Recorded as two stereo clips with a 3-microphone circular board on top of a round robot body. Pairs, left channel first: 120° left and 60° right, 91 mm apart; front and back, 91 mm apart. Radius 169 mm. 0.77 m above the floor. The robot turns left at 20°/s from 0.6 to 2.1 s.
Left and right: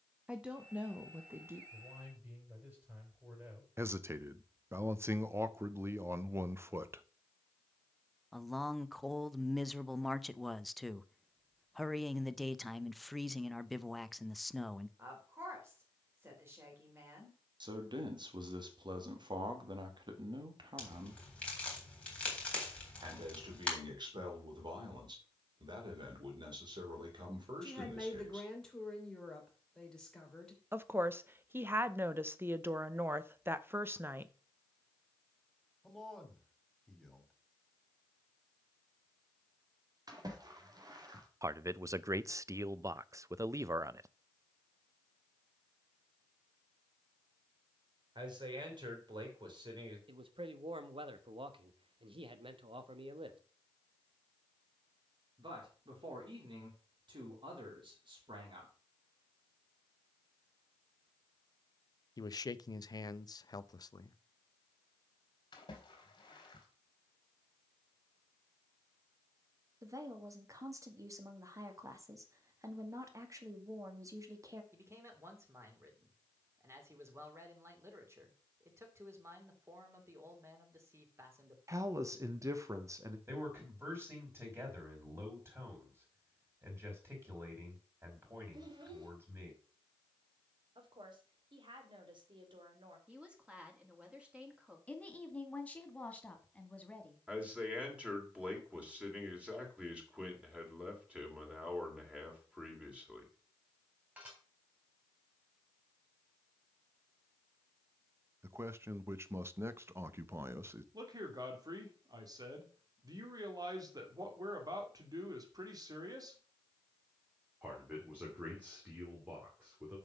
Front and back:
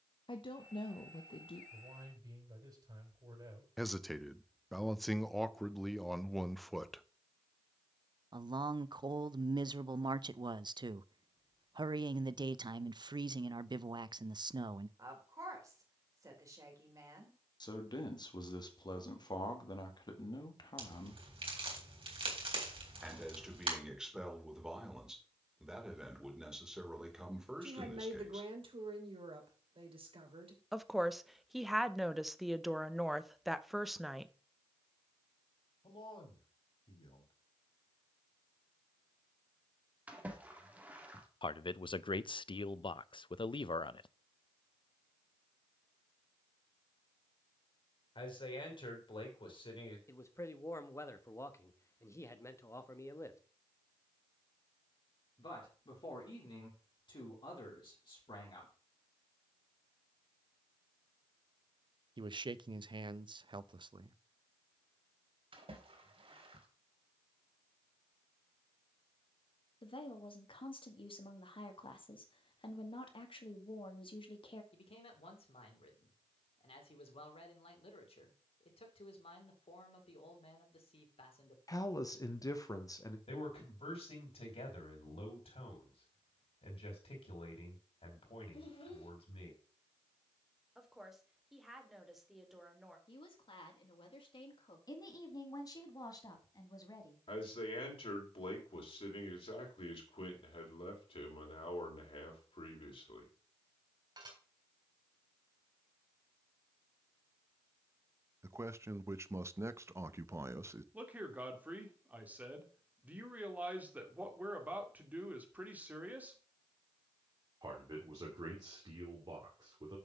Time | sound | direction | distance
0.3 | a woman speaking | 15° left | 1.0 m
1.7 | a man speaking | 125° right | 4.5 m
3.8 | a man speaking | 90° right | 0.8 m
8.3 | a man speaking | 150° right | 0.6 m
15.0 | a woman speaking | 125° right | 3.5 m
17.6 | a man speaking | 35° right | 2 m
20.8 | a crack | 165° right | 4 m
23.0 | a man speaking | 95° right | 3 m
27.6 | a woman speaking | 160° right | 3 m
30.7 | a woman speaking | 95° right | 0.9 m
35.8 | a man speaking | 35° left | 2.5 m
40.1 | a splash | 105° right | 2 m
41.4 | a man speaking | 10° right | 0.6 m
48.1 | a man speaking | 30° right | 3.5 m
50.1 | a man speaking | 60° right | 1.3 m
55.4 | a man speaking | 35° right | 3.5 m
62.2 | a man speaking | 160° left | 0.6 m
65.5 | a splash | 160° left | 3 m
69.8 | a woman speaking | 10° right | 2 m
74.7 | a man speaking | straight ahead | 3 m
81.7 | a man speaking | 25° right | 1.3 m
83.3 | a man speaking | 5° left | 3.5 m
88.5 | a child speaking | 20° right | 3 m
90.8 | a woman speaking | 90° right | 2.5 m
93.1 | a woman speaking | 15° left | 2.5 m
94.9 | a woman speaking | 45° left | 2.5 m
97.3 | a man speaking | 15° left | 3 m
104.2 | dishes clattering | 135° right | 5 m
108.4 | a man speaking | 120° right | 0.8 m
110.9 | a man speaking | 105° right | 2.5 m
117.6 | a man speaking | 130° right | 2.5 m